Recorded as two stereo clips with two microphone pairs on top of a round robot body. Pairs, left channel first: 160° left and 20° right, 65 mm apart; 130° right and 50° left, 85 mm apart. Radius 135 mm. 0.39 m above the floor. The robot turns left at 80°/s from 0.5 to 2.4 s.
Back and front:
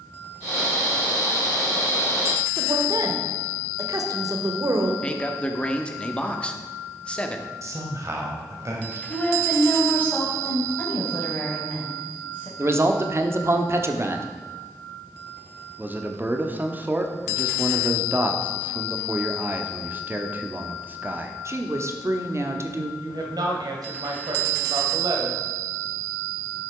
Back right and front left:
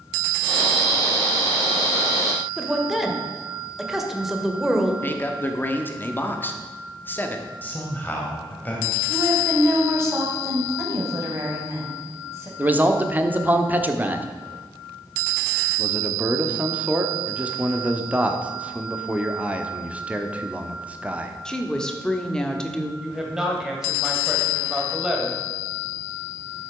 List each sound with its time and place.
2.6 s a woman speaking: 30° right, 1.7 m
5.0 s a man speaking: straight behind, 1.4 m
7.6 s a man speaking: 60° right, 2.5 m
9.1 s a woman speaking: 105° left, 3 m
12.6 s a man speaking: 5° left, 1.2 m
15.8 s a man speaking: 20° left, 1.3 m
21.4 s a woman speaking: 40° right, 1.5 m
23.0 s a woman speaking: 30° right, 2.5 m